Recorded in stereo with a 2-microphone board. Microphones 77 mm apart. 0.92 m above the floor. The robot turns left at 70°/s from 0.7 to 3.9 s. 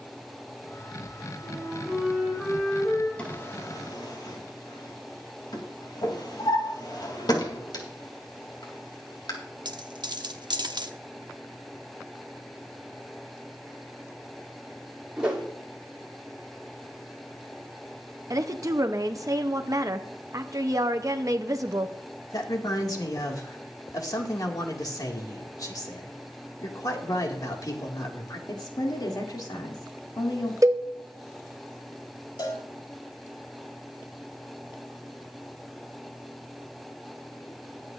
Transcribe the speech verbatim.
And if it do remain, say in what manner, after ye are again made visible. That reminds me of, of something I wanted to say to you, she said. You're quite right about people not recruiting. It's splendid as exercise. Only you'll...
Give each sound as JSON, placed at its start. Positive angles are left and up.
{"t": 1.4, "sound": "a flute", "azimuth_deg": -115, "distance_m": 4.5}
{"t": 3.2, "sound": "a drawer", "side_deg": 15, "distance_m": 3.0}
{"t": 9.7, "sound": "a dropped coin", "side_deg": -75, "distance_m": 0.8}
{"t": 15.2, "sound": "a whoosh", "side_deg": -15, "distance_m": 3.0}
{"t": 18.3, "sound": "a woman speaking", "side_deg": -50, "distance_m": 0.7}
{"t": 22.3, "sound": "a man speaking", "side_deg": 55, "distance_m": 2.0}
{"t": 28.5, "sound": "a woman speaking", "side_deg": 65, "distance_m": 2.5}
{"t": 30.6, "sound": "a cowbell", "side_deg": -45, "distance_m": 1.0}
{"t": 32.4, "sound": "a cowbell", "side_deg": 70, "distance_m": 3.0}